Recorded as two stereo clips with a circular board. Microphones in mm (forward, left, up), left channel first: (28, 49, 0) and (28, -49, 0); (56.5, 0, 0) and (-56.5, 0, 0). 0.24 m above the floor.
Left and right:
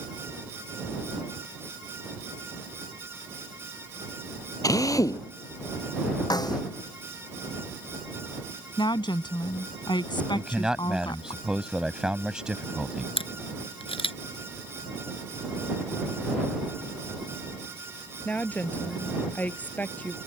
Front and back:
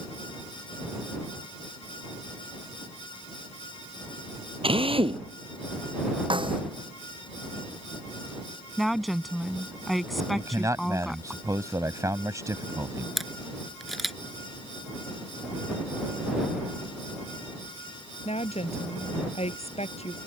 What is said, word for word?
Now, gentlemen, I expect you cannot, you all madam, back. Suppose that I found much difficulty. Now, gentlemen, I expect you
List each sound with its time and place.
4.6 s a drill: 145° left
6.3 s a snare drum: 135° left
8.8 s a woman speaking: 90° left
10.3 s a man speaking: 165° right
13.2 s a camera shutter: 90° left
18.2 s a woman speaking: 20° left